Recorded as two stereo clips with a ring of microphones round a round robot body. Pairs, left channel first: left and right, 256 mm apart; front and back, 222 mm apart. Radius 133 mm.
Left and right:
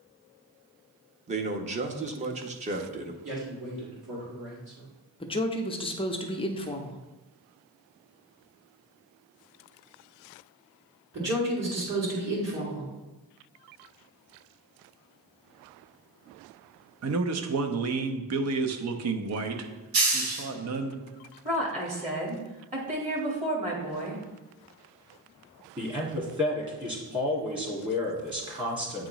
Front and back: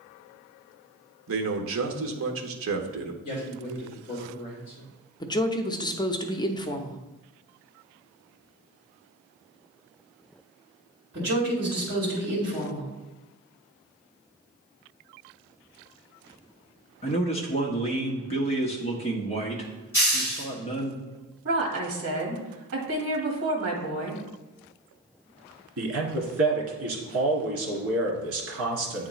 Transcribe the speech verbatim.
They know just as much as Jeff did. Yet he waited for her answer. But Georgie was disposed to be informal. But Georgie was disposed to be informal. I noticed one lean, bilious-looking white. You saw none? Rot, I said. I've been here before, my boy. The empathetic is always aware of this constant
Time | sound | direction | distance
1.3 | a man speaking | 155° right | 0.8 m
3.2 | a man speaking | 65° right | 2 m
5.2 | a woman speaking | 50° left | 0.7 m
11.1 | a woman speaking | 135° right | 2.5 m
17.0 | a man speaking | 65° right | 0.8 m
19.9 | a hiss | 80° right | 2.5 m
21.4 | a woman speaking | 150° right | 1.6 m
25.8 | a man speaking | 160° right | 1.8 m